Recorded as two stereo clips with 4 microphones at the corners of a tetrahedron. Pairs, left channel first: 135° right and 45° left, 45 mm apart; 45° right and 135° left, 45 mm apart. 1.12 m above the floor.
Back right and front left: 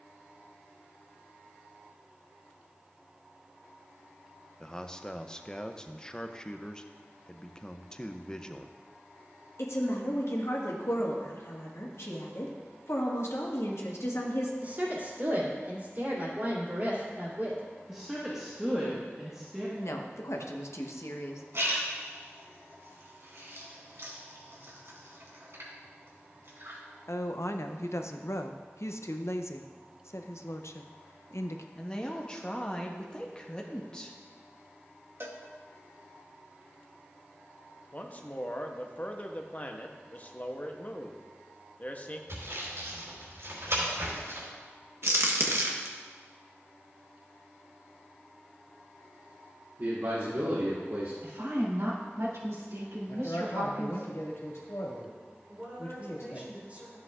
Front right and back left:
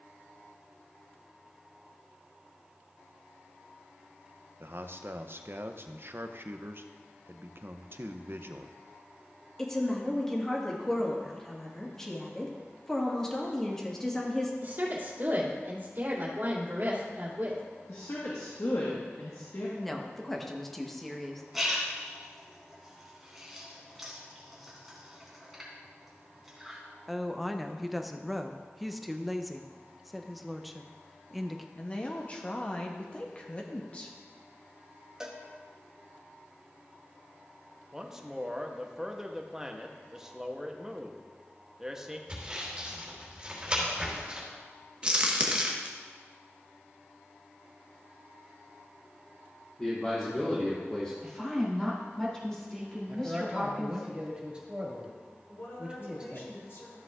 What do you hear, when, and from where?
4.6 s a man speaking: 155° left, 0.5 m
9.6 s a woman speaking: 125° right, 1.7 m
14.6 s a woman speaking: 90° left, 2.5 m
17.9 s a woman speaking: 35° right, 1.4 m
19.8 s a woman speaking: 130° right, 0.9 m
21.5 s a splash: 50° left, 2.5 m
27.1 s a woman speaking: 135° right, 0.6 m
31.8 s a woman speaking: 80° right, 0.7 m
35.2 s a cowbell: 60° left, 0.9 m
37.9 s a man speaking: 150° right, 0.7 m
42.3 s sawing: 65° left, 4 m
45.0 s a crack: 70° left, 1.0 m
49.8 s a man speaking: 25° left, 1.3 m
51.2 s a woman speaking: 35° left, 3 m
53.1 s a man speaking: 155° right, 2 m
55.5 s a woman speaking: 15° right, 4 m